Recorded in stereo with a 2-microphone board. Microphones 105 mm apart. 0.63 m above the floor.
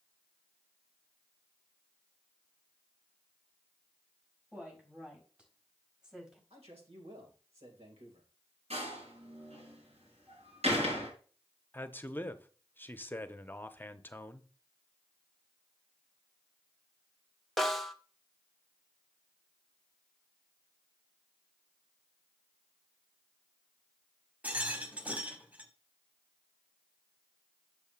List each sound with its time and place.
4.5 s a woman speaking: 10° right (ahead or behind), 4.5 m; by 6.4 s 5° right (ahead or behind), 3 m
6.5 s a man speaking: 70° right (ahead or behind), 3 m
8.7 s a door slam: 80° right, 5 m
11.7 s a man speaking: 20° left (ahead or behind), 0.7 m
17.6 s a snare drum: centre (ahead or behind), 0.9 m
24.4 s a rattle: 15° right (ahead or behind), 1.5 m